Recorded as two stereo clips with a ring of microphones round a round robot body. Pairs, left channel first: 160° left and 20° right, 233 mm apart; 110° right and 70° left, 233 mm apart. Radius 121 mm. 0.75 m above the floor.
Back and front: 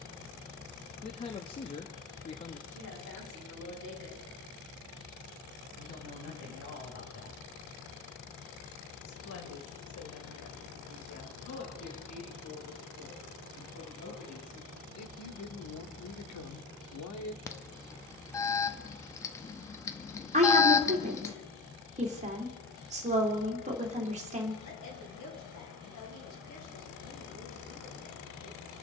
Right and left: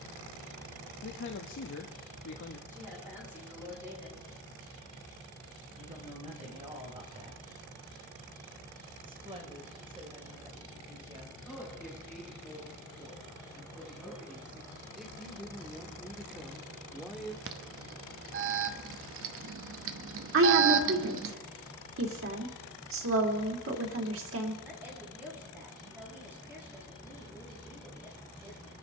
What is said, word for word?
What kind of Caesar? three hundred. She had a fancy for Lord David. You don't know nothing at all about that. Slightly says that he's a collective eighty-four four. Okay. If you didn't want me to tell you, why is... I have an appointment, he said, slowly but with understanding.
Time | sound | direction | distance
1.0 | a man speaking | 140° right | 0.9 m
2.7 | a woman speaking | 150° left | 9 m
5.8 | a man speaking | 130° left | 6 m
9.1 | a woman speaking | 135° left | 3.5 m
11.4 | a woman speaking | 155° left | 8.5 m
15.0 | a man speaking | 155° left | 1.6 m
17.5 | an alarm | 80° left | 0.9 m
20.3 | a woman speaking | 35° left | 2.5 m
24.6 | a woman speaking | 150° left | 7 m